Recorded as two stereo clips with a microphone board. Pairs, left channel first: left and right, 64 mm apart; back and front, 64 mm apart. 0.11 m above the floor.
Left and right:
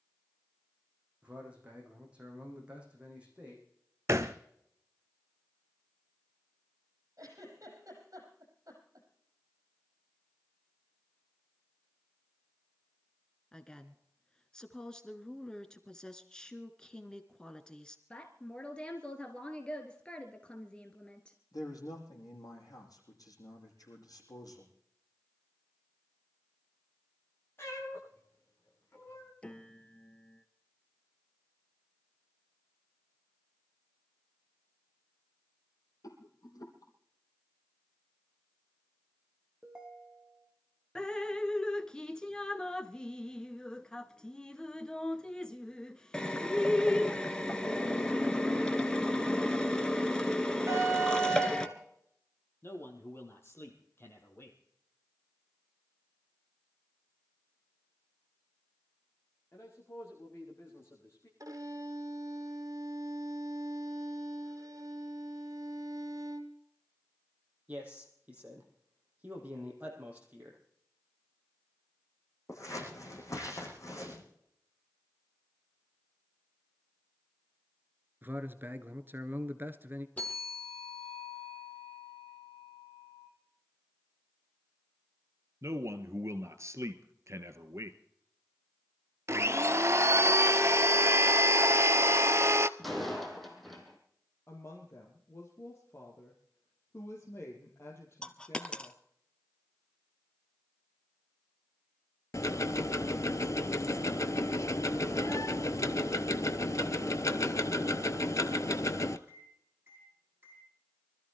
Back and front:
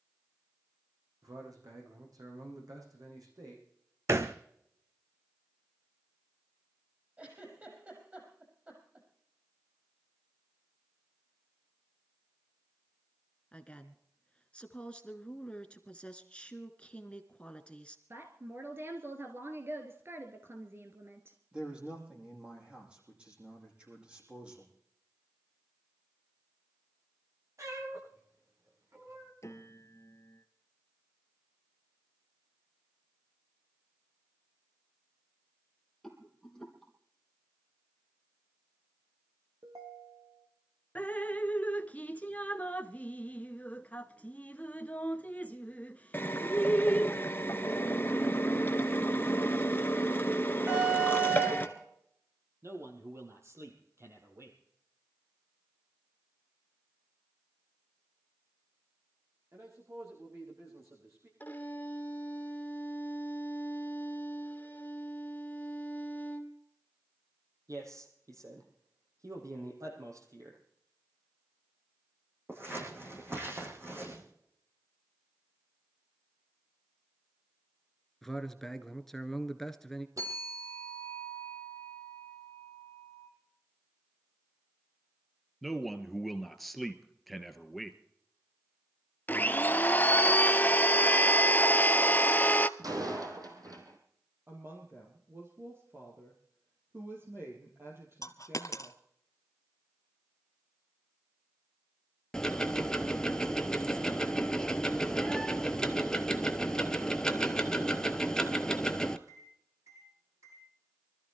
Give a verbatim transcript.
Nevada's banknotes are among the best of any state. Again, suppose the ruler to possess true kingly qualities. But mortal damsels have long ago discarded the clumsy implement. There is nothing in my house which is not at your disposal. Belle qui tient ma vie, captive dans tes yeux. No one who will not sleep can ever wake. And I suppose it will be the business of the speaker. Yes, he said. He will be in the utmost fear. Nevada's banknotes are among the best of any. No one who will not sleep can ever wake. Among them was Wolf's father, who was made an adjutant general.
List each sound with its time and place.
1.2 s a man speaking: 20° right, 6.5 m
4.1 s a thud: 45° right, 1.3 m
7.2 s a giggle: 65° right, 5 m
13.5 s a woman speaking: 150° left, 1.4 m
18.1 s a woman speaking: 25° left, 2 m
21.5 s a man speaking: 70° left, 6 m
27.6 s a cat meowing: 40° left, 9 m
29.4 s a piano: 160° left, 1.6 m
36.0 s a rattle: 95° left, 4 m
39.6 s a ringtone: 15° right, 4 m
41.0 s dripping: 155° left, 0.7 m
46.1 s a drill: 160° left, 1.4 m
50.7 s an alarm: 50° right, 9 m
52.6 s a man speaking: 40° left, 4 m
59.5 s a man speaking: 40° left, 9 m
61.4 s a violin: 115° right, 1.7 m
67.7 s a man speaking: 25° right, 5 m
72.5 s scissors: 50° left, 7 m
78.2 s a man speaking: 100° right, 1.3 m
80.2 s a bell: 20° left, 4 m
85.6 s a man speaking: 90° right, 1.6 m
89.3 s a blender: 125° right, 0.6 m
92.8 s a door slam: straight ahead, 3 m
94.5 s a woman speaking: 45° left, 3.5 m
98.2 s a dropped coin: 165° left, 0.9 m
102.3 s ticking: 105° left, 0.9 m
109.3 s a microwave: 35° right, 5.5 m